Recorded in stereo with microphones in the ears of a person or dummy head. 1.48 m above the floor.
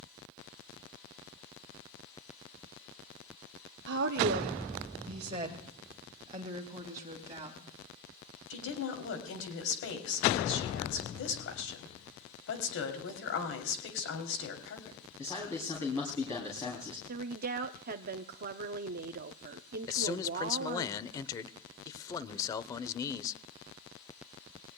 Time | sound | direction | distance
3.9 | a woman speaking | 60° right (ahead or behind) | 0.7 m
8.5 | a woman speaking | 75° left (ahead or behind) | 3 m
15.2 | a man speaking | 20° left (ahead or behind) | 3 m
17.1 | a woman speaking | 55° right (ahead or behind) | 0.6 m
19.9 | a man speaking | 20° left (ahead or behind) | 0.7 m